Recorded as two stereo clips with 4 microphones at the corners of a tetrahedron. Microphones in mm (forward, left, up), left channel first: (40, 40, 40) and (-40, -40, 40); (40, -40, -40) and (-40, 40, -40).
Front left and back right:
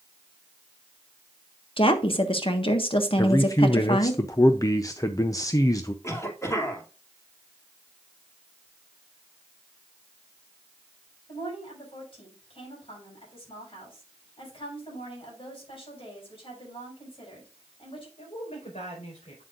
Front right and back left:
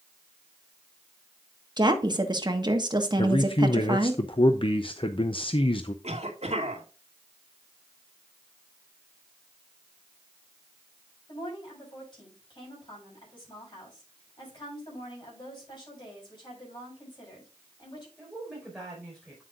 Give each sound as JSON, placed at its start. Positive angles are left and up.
{"t": 1.8, "sound": "a woman speaking", "azimuth_deg": 85, "distance_m": 1.4}
{"t": 3.2, "sound": "a man speaking", "azimuth_deg": -15, "distance_m": 0.6}
{"t": 6.0, "sound": "a cough", "azimuth_deg": 110, "distance_m": 2.5}
{"t": 11.3, "sound": "a woman speaking", "azimuth_deg": 5, "distance_m": 7.0}
{"t": 18.2, "sound": "a woman speaking", "azimuth_deg": 45, "distance_m": 4.5}